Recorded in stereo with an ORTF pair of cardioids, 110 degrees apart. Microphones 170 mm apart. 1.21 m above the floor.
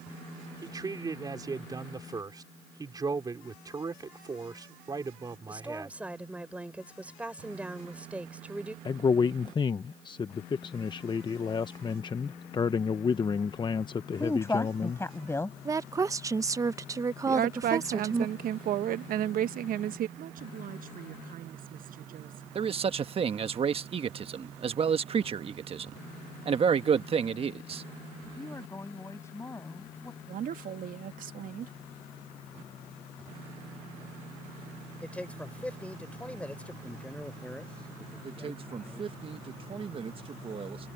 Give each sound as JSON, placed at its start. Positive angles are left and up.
{"t": 0.6, "sound": "a man speaking", "azimuth_deg": -25}
{"t": 5.5, "sound": "a woman speaking", "azimuth_deg": -10}
{"t": 8.8, "sound": "a man speaking", "azimuth_deg": 30}
{"t": 14.2, "sound": "a woman speaking", "azimuth_deg": 15}
{"t": 15.7, "sound": "a woman speaking", "azimuth_deg": -20}
{"t": 17.3, "sound": "a woman speaking", "azimuth_deg": -60}
{"t": 20.2, "sound": "a woman speaking", "azimuth_deg": -55}
{"t": 22.6, "sound": "a man speaking", "azimuth_deg": -35}
{"t": 28.3, "sound": "a woman speaking", "azimuth_deg": 15}
{"t": 30.3, "sound": "a woman speaking", "azimuth_deg": -55}
{"t": 35.0, "sound": "a man speaking", "azimuth_deg": 10}
{"t": 36.8, "sound": "a man speaking", "azimuth_deg": 5}
{"t": 38.2, "sound": "a man speaking", "azimuth_deg": -35}